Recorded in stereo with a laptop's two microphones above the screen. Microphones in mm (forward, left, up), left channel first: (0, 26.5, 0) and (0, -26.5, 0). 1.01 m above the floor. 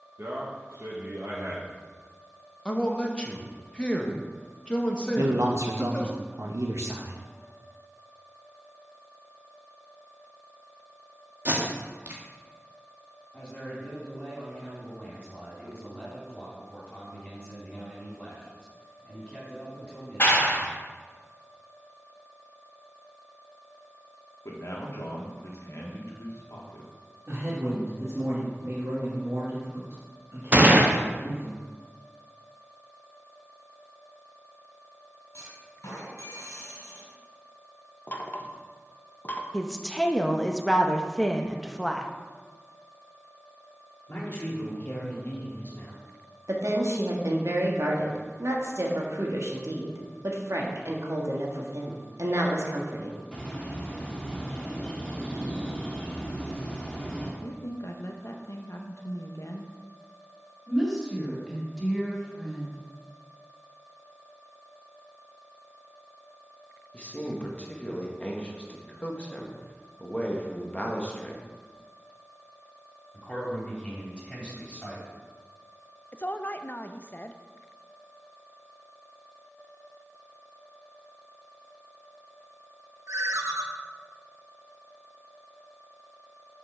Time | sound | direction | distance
0.2 | a man speaking | 60° right (ahead or behind) | 1.2 m
2.6 | a man speaking | 20° left (ahead or behind) | 1.3 m
5.2 | a man speaking | 75° right (ahead or behind) | 0.7 m
11.4 | tape being pulled | 40° right (ahead or behind) | 1.7 m
13.3 | a man speaking | 30° left (ahead or behind) | 3 m
20.2 | a clap | 50° left (ahead or behind) | 2.5 m
24.4 | a man speaking | 70° left (ahead or behind) | 1.8 m
27.3 | a man speaking | 60° right (ahead or behind) | 1.5 m
30.5 | a gunshot | 30° right (ahead or behind) | 1.0 m
35.3 | a clunk | 70° left (ahead or behind) | 3 m
38.1 | knocking | 35° left (ahead or behind) | 0.6 m
39.5 | a woman speaking | 10° left (ahead or behind) | 0.9 m
44.1 | a man speaking | 40° left (ahead or behind) | 2.5 m
46.5 | a woman speaking | 75° right (ahead or behind) | 1.6 m
53.3 | a bird | 20° left (ahead or behind) | 1.1 m
57.4 | a woman speaking | 65° left (ahead or behind) | 0.7 m
60.7 | a woman speaking | 5° right (ahead or behind) | 2 m
66.9 | a man speaking | 25° left (ahead or behind) | 1.5 m
73.1 | a man speaking | 20° left (ahead or behind) | 3.5 m
76.1 | a woman speaking | 35° left (ahead or behind) | 0.5 m
83.1 | a ringtone | 85° right | 0.8 m